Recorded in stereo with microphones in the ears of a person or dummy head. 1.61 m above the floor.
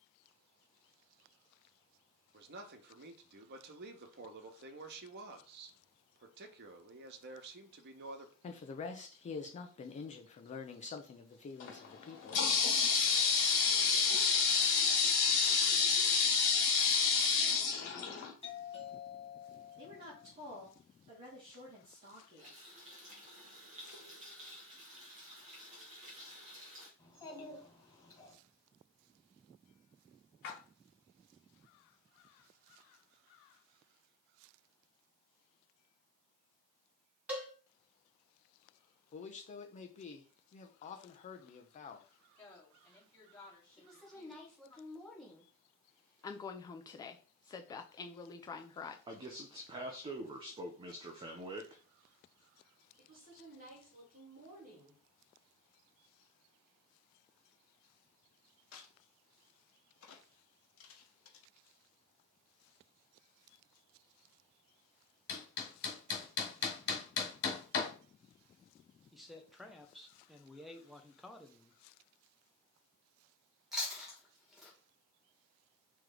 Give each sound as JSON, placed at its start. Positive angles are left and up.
{"t": 2.3, "sound": "a man speaking", "side_deg": -60, "distance_m": 0.9}
{"t": 8.4, "sound": "a man speaking", "side_deg": 40, "distance_m": 0.6}
{"t": 11.6, "sound": "a running tap", "side_deg": 60, "distance_m": 1.7}
{"t": 18.4, "sound": "a doorbell", "side_deg": 30, "distance_m": 2.0}
{"t": 19.8, "sound": "a woman speaking", "side_deg": -30, "distance_m": 1.3}
{"t": 22.4, "sound": "a running tap", "side_deg": -30, "distance_m": 0.9}
{"t": 27.0, "sound": "a child speaking", "side_deg": 20, "distance_m": 2.5}
{"t": 30.4, "sound": "a splash", "side_deg": 55, "distance_m": 1.7}
{"t": 37.3, "sound": "a cowbell", "side_deg": -10, "distance_m": 1.1}
{"t": 39.1, "sound": "a man speaking", "side_deg": 40, "distance_m": 0.8}
{"t": 42.4, "sound": "a woman speaking", "side_deg": 20, "distance_m": 1.8}
{"t": 43.8, "sound": "a woman speaking", "side_deg": 0, "distance_m": 1.4}
{"t": 46.2, "sound": "a woman speaking", "side_deg": 25, "distance_m": 0.5}
{"t": 49.1, "sound": "a man speaking", "side_deg": -25, "distance_m": 0.5}
{"t": 53.0, "sound": "a woman speaking", "side_deg": -40, "distance_m": 1.8}
{"t": 58.7, "sound": "a crack", "side_deg": 85, "distance_m": 1.2}
{"t": 65.3, "sound": "hammering", "side_deg": 65, "distance_m": 1.8}
{"t": 69.1, "sound": "a man speaking", "side_deg": 0, "distance_m": 0.6}
{"t": 73.7, "sound": "chewing", "side_deg": 0, "distance_m": 1.7}